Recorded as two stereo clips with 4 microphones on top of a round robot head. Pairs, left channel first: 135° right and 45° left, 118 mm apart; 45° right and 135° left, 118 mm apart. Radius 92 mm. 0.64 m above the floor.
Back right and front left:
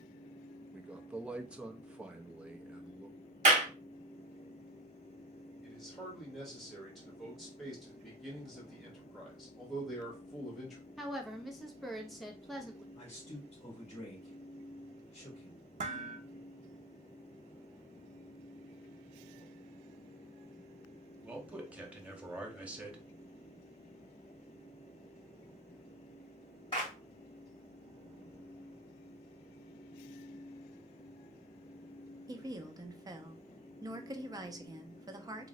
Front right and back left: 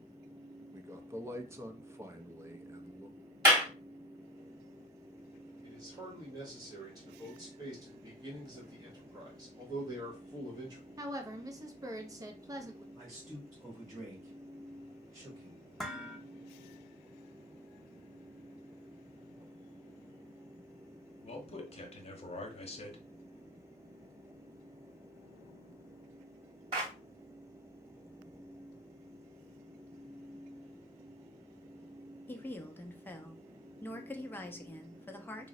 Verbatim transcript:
We got the lights on finally, and look. It is hardly necessary to devote space to the beginnings of the enterprise, although they are full of interest. However, Missus Bird said pleasantly. I stooped over Drake, shook him. Well put, Captain Everard, I said. He reeled and fell, nor could he rise again, for the heart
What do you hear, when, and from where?
0.7 s a man speaking: 115° left, 0.6 m
3.5 s a clap: 65° left, 1.2 m
5.6 s a man speaking: 140° left, 1.3 m
11.0 s a woman speaking: 140° left, 0.6 m
12.9 s a man speaking: 165° right, 2.5 m
15.8 s dishes clattering: 40° left, 0.6 m
21.2 s a man speaking: 30° right, 0.9 m
26.7 s a clap: straight behind, 2.5 m
32.3 s a woman speaking: 15° left, 0.6 m